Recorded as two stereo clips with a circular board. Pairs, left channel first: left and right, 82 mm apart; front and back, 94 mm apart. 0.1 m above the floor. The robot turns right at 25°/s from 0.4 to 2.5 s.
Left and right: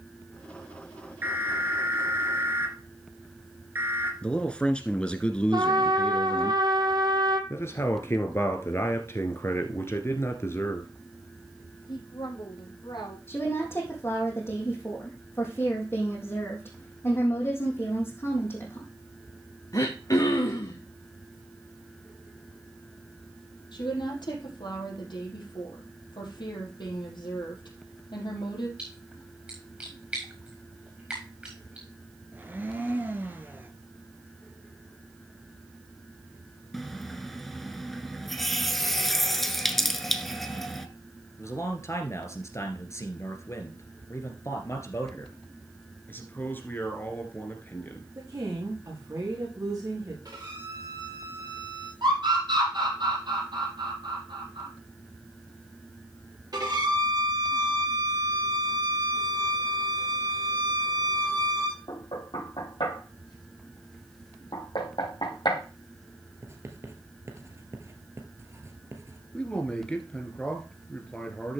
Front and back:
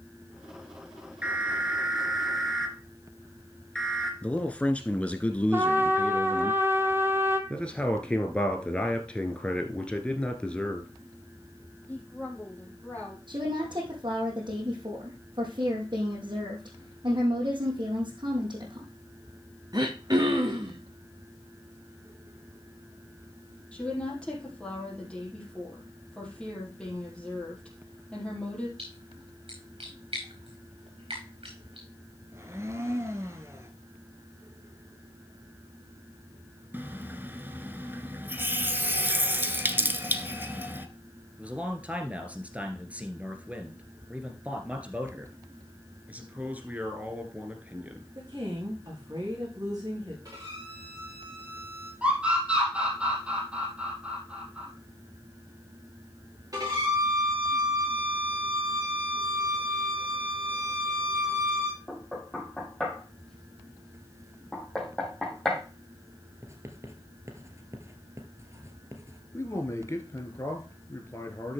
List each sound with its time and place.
1.2 s an alarm: 115° right, 2.5 m; by 4.1 s 85° right, 2.5 m
4.2 s a man speaking: 45° left, 1.1 m
5.5 s a trumpet: 115° right, 0.9 m
7.5 s a man speaking: 70° left, 1.3 m
11.9 s a woman speaking: 70° left, 3.5 m
13.3 s a woman speaking: 150° left, 3 m
19.7 s throat clearing: 135° left, 2.5 m
23.7 s a woman speaking: 80° left, 4 m
28.8 s a splash: 165° right, 4.5 m
32.3 s a blender: 140° right, 1.3 m
36.7 s a running tap: 175° left, 0.8 m
41.4 s a man speaking: 115° left, 1.9 m
46.1 s a man speaking: 125° left, 1.6 m
48.1 s a woman speaking: 135° right, 6 m
50.2 s a violin: 130° right, 4.5 m
52.0 s a scream: 105° right, 4 m
56.5 s a violin: 130° right, 5.5 m
61.9 s knocking: 80° left, 3 m
66.4 s writing: 130° right, 1.7 m
69.3 s a man speaking: 25° left, 1.8 m